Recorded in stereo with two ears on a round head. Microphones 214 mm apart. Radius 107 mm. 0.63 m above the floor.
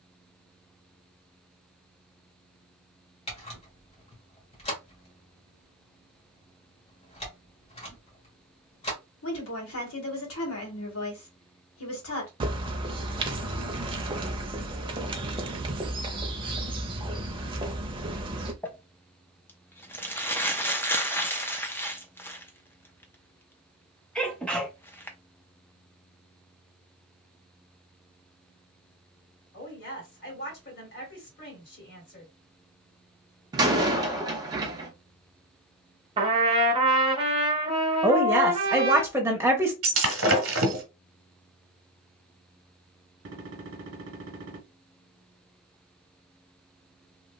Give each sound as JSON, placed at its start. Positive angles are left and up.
{"t": 3.3, "sound": "a camera shutter", "side_deg": 25, "distance_m": 1.4}
{"t": 9.2, "sound": "a woman speaking", "side_deg": 60, "distance_m": 1.8}
{"t": 12.4, "sound": "a bird", "side_deg": -20, "distance_m": 0.6}
{"t": 18.6, "sound": "crumpling", "side_deg": 10, "distance_m": 0.5}
{"t": 24.1, "sound": "a sneeze", "side_deg": 5, "distance_m": 1.1}
{"t": 29.5, "sound": "a woman speaking", "side_deg": 50, "distance_m": 2.5}
{"t": 33.5, "sound": "a door slam", "side_deg": -15, "distance_m": 0.8}
{"t": 36.2, "sound": "a trumpet", "side_deg": -25, "distance_m": 1.2}
{"t": 38.0, "sound": "a woman speaking", "side_deg": -10, "distance_m": 0.7}
{"t": 39.8, "sound": "breaking glass", "side_deg": -60, "distance_m": 1.1}
{"t": 43.2, "sound": "a gunshot", "side_deg": -50, "distance_m": 1.2}